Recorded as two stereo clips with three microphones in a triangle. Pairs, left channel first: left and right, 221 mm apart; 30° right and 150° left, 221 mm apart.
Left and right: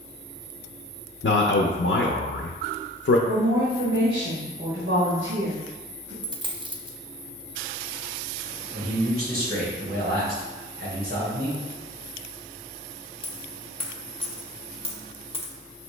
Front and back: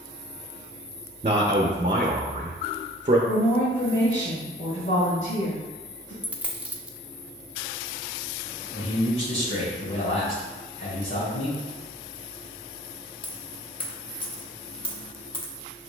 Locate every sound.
1.2 s a man speaking: 100° left, 0.5 m
3.3 s a woman speaking: 55° right, 1.3 m
6.2 s a dropped coin: 130° right, 0.6 m
8.7 s a man speaking: 45° right, 2 m
13.2 s a dropped coin: 30° left, 0.6 m